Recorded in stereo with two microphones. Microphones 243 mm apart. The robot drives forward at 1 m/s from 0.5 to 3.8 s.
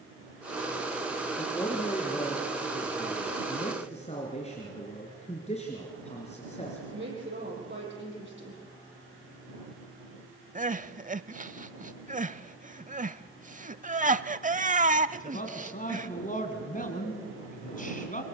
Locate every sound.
1.4 s a man speaking: 15° left (ahead or behind), 5.5 m; by 6.8 s 25° left (ahead or behind), 3.5 m
6.9 s a woman speaking: 50° right (ahead or behind), 10 m
10.6 s crying: 35° right (ahead or behind), 0.6 m
15.1 s a man speaking: 35° left (ahead or behind), 2.5 m